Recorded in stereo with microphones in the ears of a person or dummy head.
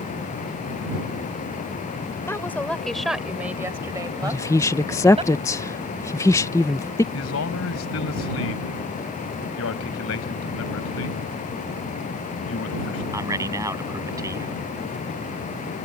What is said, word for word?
That was a lucky shot you made yesterday, Fluff. If he should accept it, if he should even think... His honor is still asleep. You articulated deliberately. You were the first. I'm ready now to prove it to you.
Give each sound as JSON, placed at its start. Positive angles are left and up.
{"t": 2.3, "sound": "a woman speaking", "side_deg": 10}
{"t": 4.2, "sound": "a woman speaking", "side_deg": 10}
{"t": 7.1, "sound": "a man speaking", "side_deg": 85}
{"t": 13.1, "sound": "a man speaking", "side_deg": -15}